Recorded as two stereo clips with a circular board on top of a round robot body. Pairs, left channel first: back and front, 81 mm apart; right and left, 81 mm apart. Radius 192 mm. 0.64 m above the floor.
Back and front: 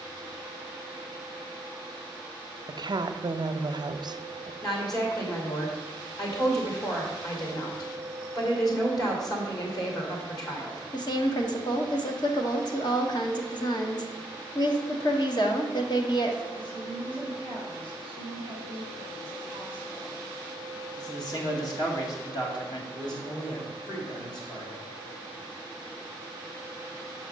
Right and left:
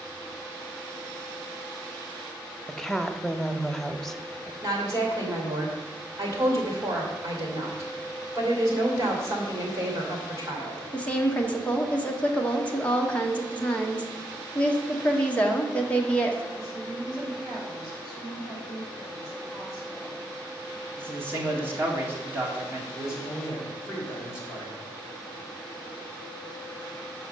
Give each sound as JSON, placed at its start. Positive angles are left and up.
{"t": 2.7, "sound": "a woman speaking", "azimuth_deg": -5, "distance_m": 0.8}
{"t": 4.6, "sound": "a woman speaking", "azimuth_deg": 140, "distance_m": 2.5}
{"t": 10.9, "sound": "a woman speaking", "azimuth_deg": -160, "distance_m": 1.4}
{"t": 16.6, "sound": "a woman speaking", "azimuth_deg": 180, "distance_m": 4.5}
{"t": 21.0, "sound": "a man speaking", "azimuth_deg": 150, "distance_m": 1.9}
{"t": 22.9, "sound": "a man speaking", "azimuth_deg": -145, "distance_m": 3.5}